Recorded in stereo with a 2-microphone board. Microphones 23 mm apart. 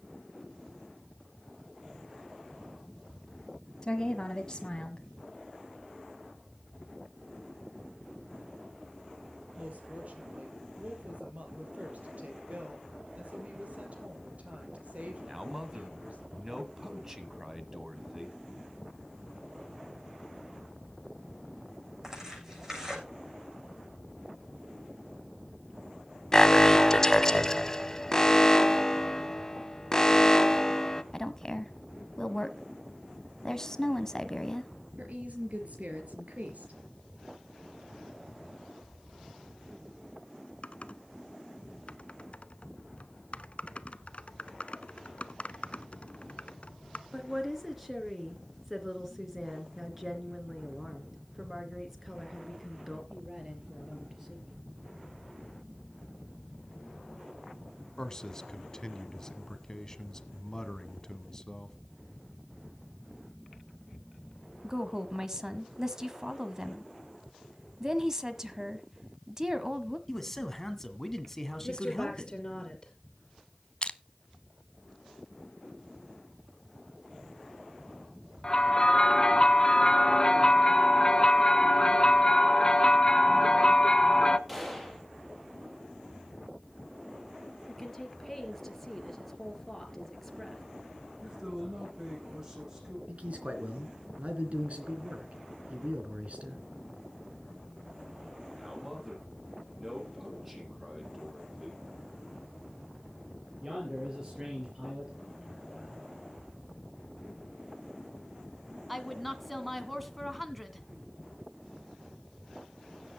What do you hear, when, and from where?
3.8 s a woman speaking: 25° left (ahead or behind), 1.7 m
9.6 s a woman speaking: 65° right (ahead or behind), 4.5 m
15.3 s a man speaking: 20° right (ahead or behind), 1.5 m
22.0 s tearing paper: 15° right (ahead or behind), 7 m
26.3 s an alarm: 20° left (ahead or behind), 0.7 m
31.1 s a woman speaking: 20° left (ahead or behind), 1.2 m
35.0 s a woman speaking: 70° right (ahead or behind), 4.5 m
40.6 s typing on a keyboard: 50° left (ahead or behind), 0.6 m
47.1 s a woman speaking: 10° right (ahead or behind), 3 m
53.1 s a man speaking: 25° right (ahead or behind), 4.5 m
58.0 s a man speaking: 20° left (ahead or behind), 1.2 m
64.6 s a woman speaking: 20° right (ahead or behind), 1.1 m
70.1 s a man speaking: 10° left (ahead or behind), 1.6 m
71.6 s a woman speaking: 25° left (ahead or behind), 3 m
73.8 s crushing: 40° left (ahead or behind), 0.6 m
78.4 s a bell: 30° left (ahead or behind), 0.6 m
84.5 s a gunshot: 5° right (ahead or behind), 5 m
87.7 s a woman speaking: 10° left (ahead or behind), 3 m
91.2 s a man speaking: 20° right (ahead or behind), 9 m
93.1 s a man speaking: 60° right (ahead or behind), 3 m
98.6 s a man speaking: 15° right (ahead or behind), 7.5 m
103.6 s a man speaking: 30° right (ahead or behind), 4.5 m
108.9 s a woman speaking: centre (ahead or behind), 1.4 m